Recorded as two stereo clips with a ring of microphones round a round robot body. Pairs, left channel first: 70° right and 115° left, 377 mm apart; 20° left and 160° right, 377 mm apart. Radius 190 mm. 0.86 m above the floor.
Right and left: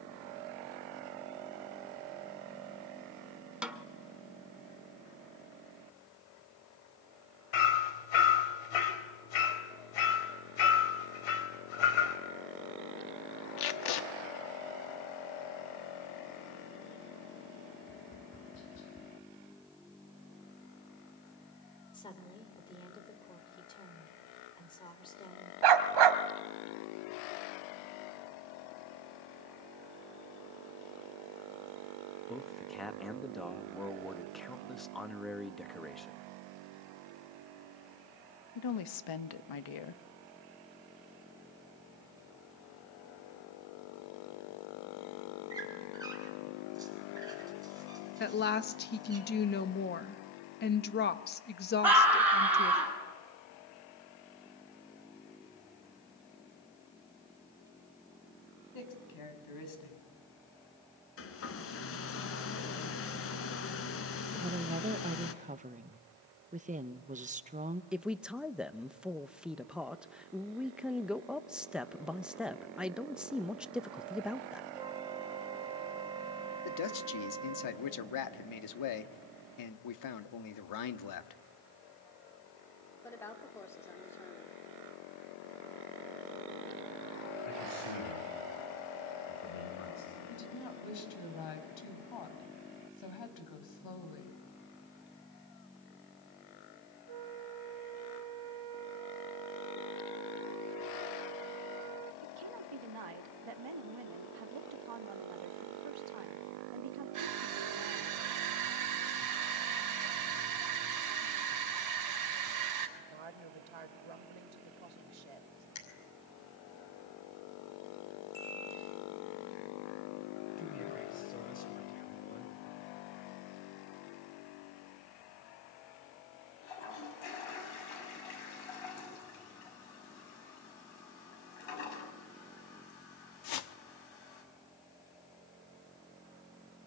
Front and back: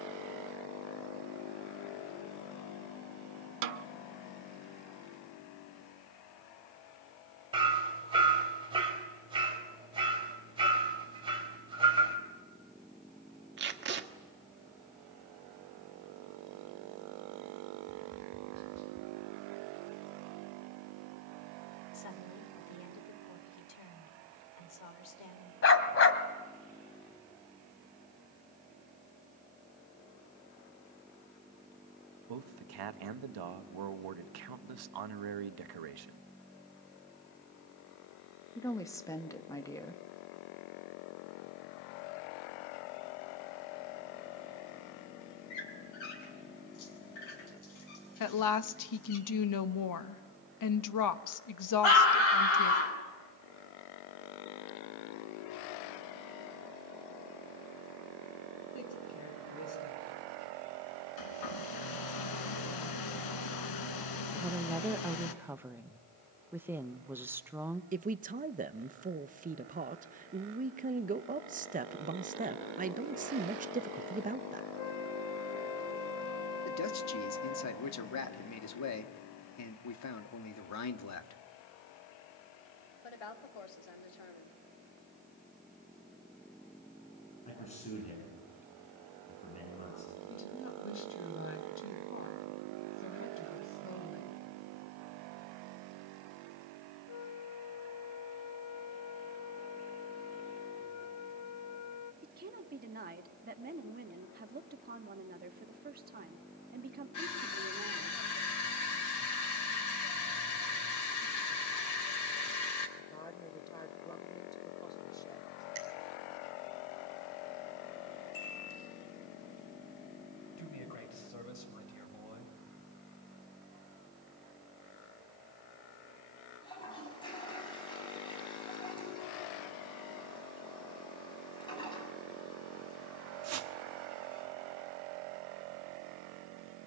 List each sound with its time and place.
3.6 s a snare drum: 160° right, 1.0 m
7.5 s hammering: 80° right, 4 m
13.6 s tape being pulled: 95° right, 1.6 m
17.8 s tapping: 105° right, 7 m
21.9 s a woman speaking: 10° left, 3.5 m
25.6 s a dog barking: 85° left, 2 m
32.3 s a man speaking: 155° right, 1.3 m
38.5 s a woman speaking: 60° right, 1.3 m
45.5 s a squeak: 30° left, 5.5 m
48.2 s a woman speaking: 5° right, 1.1 m
51.8 s a scream: 25° left, 8 m
58.7 s a man speaking: 30° right, 6 m
61.2 s a hair dryer: 10° right, 2 m
64.3 s a woman speaking: 130° left, 0.8 m
67.9 s a man speaking: 165° right, 0.7 m
74.8 s a flute: 35° left, 2.5 m
76.7 s a man speaking: 25° right, 1.4 m
83.0 s a woman speaking: 15° left, 2.5 m
87.5 s a man speaking: 50° right, 9 m
90.3 s a woman speaking: 35° right, 4.5 m
97.1 s a flute: 75° left, 0.8 m
102.2 s a woman speaking: 135° left, 1.7 m
107.1 s crushing: 70° left, 4 m
113.0 s a woman speaking: 105° left, 3 m
115.8 s a finger snap: 110° right, 5.5 m
118.3 s a chime: 15° left, 10 m
120.6 s a man speaking: straight ahead, 5.5 m
126.6 s a toilet flushing: 55° right, 7 m
133.4 s a whoosh: 105° right, 1.1 m